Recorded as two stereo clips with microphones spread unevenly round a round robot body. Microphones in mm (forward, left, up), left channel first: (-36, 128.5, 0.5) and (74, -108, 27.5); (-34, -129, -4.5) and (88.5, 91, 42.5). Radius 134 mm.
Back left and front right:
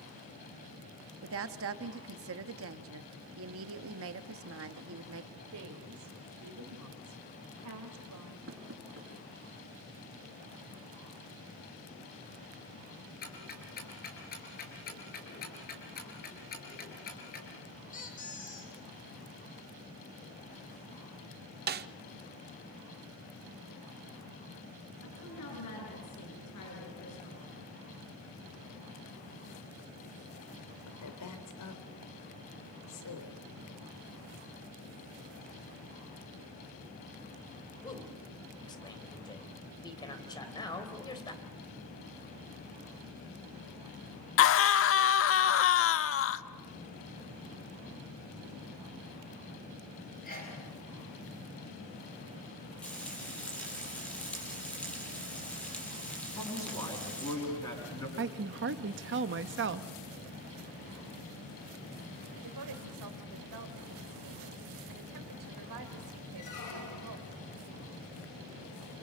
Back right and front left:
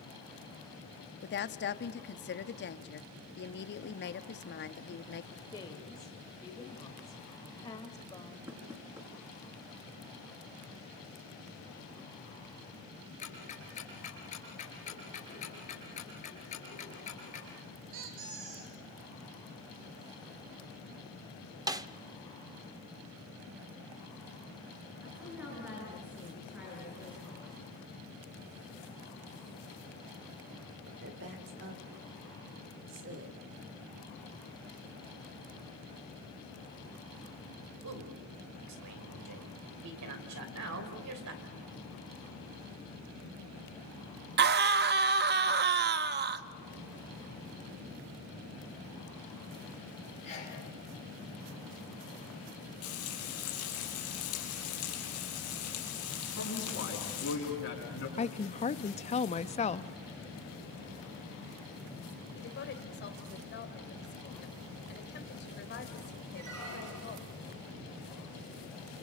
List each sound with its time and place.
1.2 s a woman speaking: 95° right, 1.1 m
5.5 s a woman speaking: 45° right, 3 m
8.5 s knocking: 15° right, 5.5 m
13.2 s ticking: 175° left, 5 m
17.9 s a squeak: 55° left, 4.5 m
21.7 s a snare drum: 15° right, 0.6 m
25.0 s a woman speaking: 145° left, 9.5 m
30.9 s a woman speaking: 110° left, 3.5 m
37.8 s a man speaking: 40° left, 3.5 m
44.4 s a scream: 115° left, 0.8 m
50.2 s a sneeze: 175° left, 8.5 m
52.8 s frying: 160° right, 5 m
56.4 s a man speaking: 170° right, 7.5 m
58.2 s a woman speaking: 90° right, 0.8 m
62.4 s a woman speaking: 75° right, 3 m
66.4 s a squeak: 100° left, 5 m